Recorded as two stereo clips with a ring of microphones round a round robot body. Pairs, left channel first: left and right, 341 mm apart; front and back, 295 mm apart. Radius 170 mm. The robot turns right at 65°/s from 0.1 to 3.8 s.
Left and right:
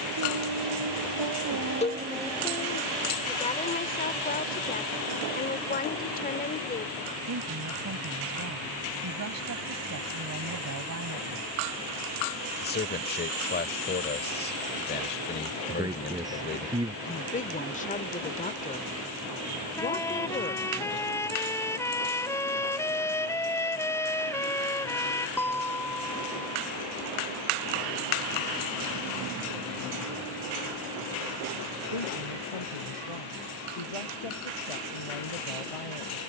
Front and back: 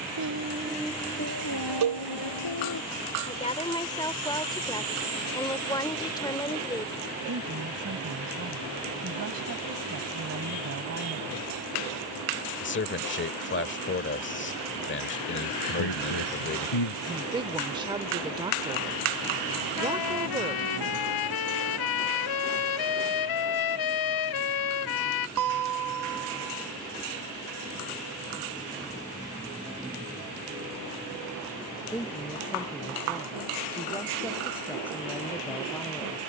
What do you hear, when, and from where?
0.2 s singing: 135° right; by 2.8 s 35° left
1.8 s a cowbell: 165° left; by 2.1 s straight behind
3.3 s a woman speaking: 25° left; by 7.2 s 60° left
7.3 s a woman speaking: 135° right
12.6 s a man speaking: 35° left
15.7 s a man speaking: 10° right
17.1 s a woman speaking: 125° left
19.8 s a trumpet: 5° left
25.4 s a guitar: 175° left
31.9 s a woman speaking: 85° left